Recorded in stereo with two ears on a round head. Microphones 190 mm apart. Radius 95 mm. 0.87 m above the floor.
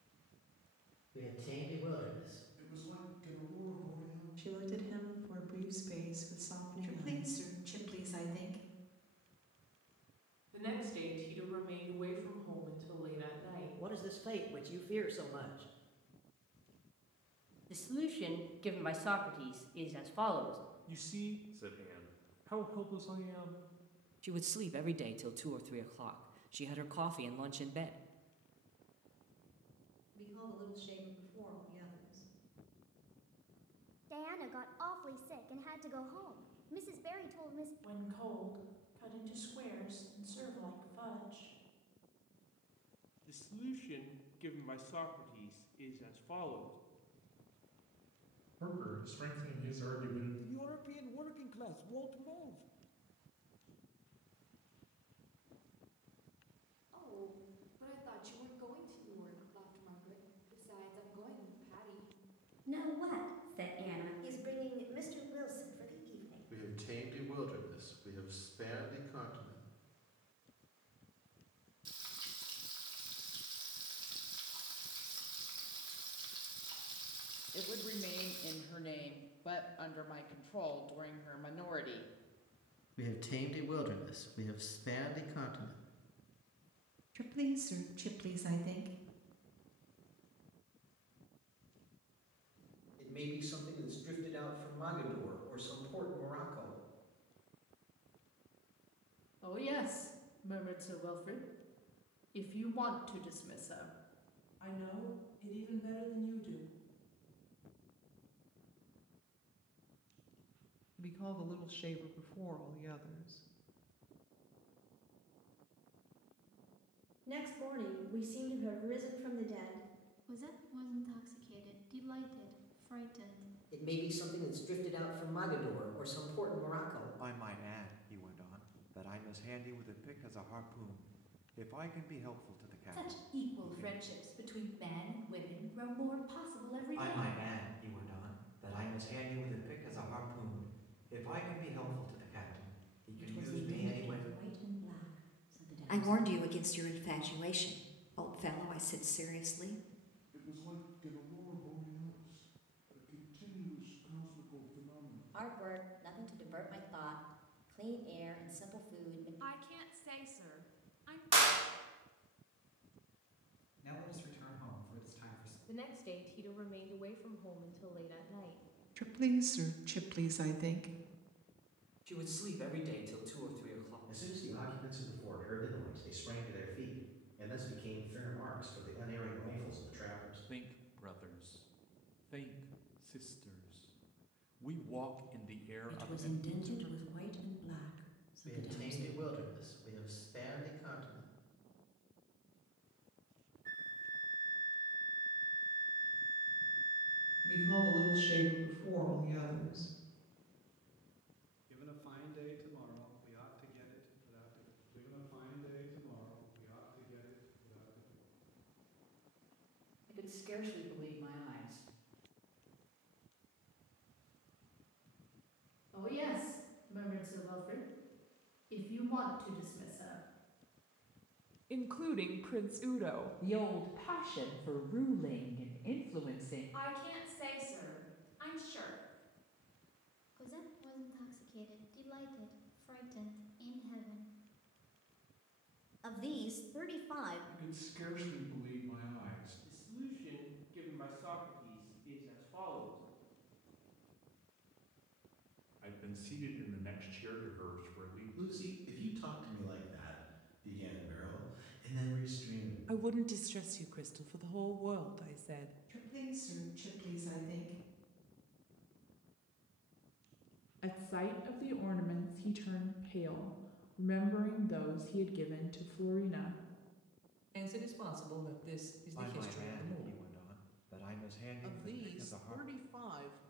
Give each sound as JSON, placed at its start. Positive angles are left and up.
{"t": 1.1, "sound": "a man speaking", "side_deg": 30, "distance_m": 2.5}
{"t": 2.6, "sound": "a man speaking", "side_deg": -55, "distance_m": 4.5}
{"t": 4.4, "sound": "a woman speaking", "side_deg": -40, "distance_m": 2.5}
{"t": 6.8, "sound": "a woman speaking", "side_deg": 0, "distance_m": 3.0}
{"t": 10.5, "sound": "a woman speaking", "side_deg": -70, "distance_m": 2.5}
{"t": 13.8, "sound": "a man speaking", "side_deg": -10, "distance_m": 0.9}
{"t": 17.7, "sound": "a man speaking", "side_deg": 0, "distance_m": 0.9}
{"t": 20.9, "sound": "a man speaking", "side_deg": -15, "distance_m": 0.9}
{"t": 24.2, "sound": "a man speaking", "side_deg": -35, "distance_m": 0.5}
{"t": 30.1, "sound": "a woman speaking", "side_deg": -75, "distance_m": 2.5}
{"t": 34.1, "sound": "a woman speaking", "side_deg": -15, "distance_m": 0.5}
{"t": 37.8, "sound": "a woman speaking", "side_deg": -80, "distance_m": 2.5}
{"t": 43.3, "sound": "a man speaking", "side_deg": 35, "distance_m": 0.7}
{"t": 48.6, "sound": "a man speaking", "side_deg": -45, "distance_m": 3.5}
{"t": 50.4, "sound": "a man speaking", "side_deg": 30, "distance_m": 0.5}
{"t": 56.9, "sound": "a woman speaking", "side_deg": -45, "distance_m": 2.0}
{"t": 62.7, "sound": "a woman speaking", "side_deg": -40, "distance_m": 1.4}
{"t": 64.2, "sound": "a woman speaking", "side_deg": -80, "distance_m": 2.5}
{"t": 66.5, "sound": "a man speaking", "side_deg": -10, "distance_m": 1.9}
{"t": 71.8, "sound": "frying", "side_deg": -25, "distance_m": 1.2}
{"t": 77.5, "sound": "a woman speaking", "side_deg": 25, "distance_m": 0.7}
{"t": 83.0, "sound": "a man speaking", "side_deg": 55, "distance_m": 0.9}
{"t": 87.2, "sound": "a woman speaking", "side_deg": -45, "distance_m": 0.8}
{"t": 93.0, "sound": "a man speaking", "side_deg": -5, "distance_m": 3.5}
{"t": 99.4, "sound": "a woman speaking", "side_deg": 25, "distance_m": 1.2}
{"t": 104.6, "sound": "a woman speaking", "side_deg": 35, "distance_m": 4.5}
{"t": 111.0, "sound": "a woman speaking", "side_deg": 5, "distance_m": 0.7}
{"t": 117.3, "sound": "a woman speaking", "side_deg": -25, "distance_m": 1.3}
{"t": 120.3, "sound": "a woman speaking", "side_deg": -20, "distance_m": 1.7}
{"t": 123.7, "sound": "a man speaking", "side_deg": 25, "distance_m": 2.5}
{"t": 127.2, "sound": "a man speaking", "side_deg": -10, "distance_m": 0.6}
{"t": 132.9, "sound": "a woman speaking", "side_deg": -20, "distance_m": 1.9}
{"t": 136.9, "sound": "a man speaking", "side_deg": -15, "distance_m": 3.5}
{"t": 143.2, "sound": "a woman speaking", "side_deg": -80, "distance_m": 3.5}
{"t": 145.9, "sound": "a woman speaking", "side_deg": 35, "distance_m": 0.9}
{"t": 150.3, "sound": "a man speaking", "side_deg": -20, "distance_m": 1.8}
{"t": 155.3, "sound": "a woman speaking", "side_deg": -35, "distance_m": 1.7}
{"t": 159.4, "sound": "a woman speaking", "side_deg": -70, "distance_m": 1.1}
{"t": 161.3, "sound": "a clap", "side_deg": -30, "distance_m": 2.5}
{"t": 163.8, "sound": "a man speaking", "side_deg": 45, "distance_m": 2.5}
{"t": 165.7, "sound": "a woman speaking", "side_deg": 15, "distance_m": 0.8}
{"t": 169.0, "sound": "a woman speaking", "side_deg": -45, "distance_m": 0.8}
{"t": 172.1, "sound": "a man speaking", "side_deg": -5, "distance_m": 2.5}
{"t": 174.1, "sound": "a man speaking", "side_deg": -10, "distance_m": 3.5}
{"t": 180.5, "sound": "a man speaking", "side_deg": 5, "distance_m": 0.7}
{"t": 185.9, "sound": "a woman speaking", "side_deg": 45, "distance_m": 1.8}
{"t": 188.4, "sound": "a man speaking", "side_deg": 5, "distance_m": 3.0}
{"t": 193.7, "sound": "a flute", "side_deg": -35, "distance_m": 1.2}
{"t": 197.4, "sound": "a woman speaking", "side_deg": 40, "distance_m": 5.0}
{"t": 201.7, "sound": "a man speaking", "side_deg": -65, "distance_m": 2.0}
{"t": 204.9, "sound": "a man speaking", "side_deg": 35, "distance_m": 2.5}
{"t": 210.1, "sound": "a man speaking", "side_deg": -50, "distance_m": 2.5}
{"t": 215.9, "sound": "a woman speaking", "side_deg": 35, "distance_m": 1.9}
{"t": 221.7, "sound": "a woman speaking", "side_deg": -5, "distance_m": 0.5}
{"t": 223.4, "sound": "a woman speaking", "side_deg": 15, "distance_m": 0.7}
{"t": 226.7, "sound": "a woman speaking", "side_deg": 15, "distance_m": 4.0}
{"t": 230.4, "sound": "a woman speaking", "side_deg": 20, "distance_m": 0.9}
{"t": 236.0, "sound": "a woman speaking", "side_deg": 0, "distance_m": 1.3}
{"t": 237.5, "sound": "a man speaking", "side_deg": -40, "distance_m": 3.5}
{"t": 239.7, "sound": "a man speaking", "side_deg": -15, "distance_m": 1.8}
{"t": 245.8, "sound": "a man speaking", "side_deg": -45, "distance_m": 2.5}
{"t": 248.4, "sound": "a man speaking", "side_deg": -75, "distance_m": 1.7}
{"t": 252.9, "sound": "a woman speaking", "side_deg": -35, "distance_m": 0.6}
{"t": 255.9, "sound": "a woman speaking", "side_deg": -35, "distance_m": 4.0}
{"t": 260.8, "sound": "a woman speaking", "side_deg": 45, "distance_m": 0.7}
{"t": 267.5, "sound": "a man speaking", "side_deg": -40, "distance_m": 2.0}
{"t": 269.1, "sound": "a man speaking", "side_deg": 10, "distance_m": 0.9}
{"t": 271.6, "sound": "a woman speaking", "side_deg": -25, "distance_m": 0.8}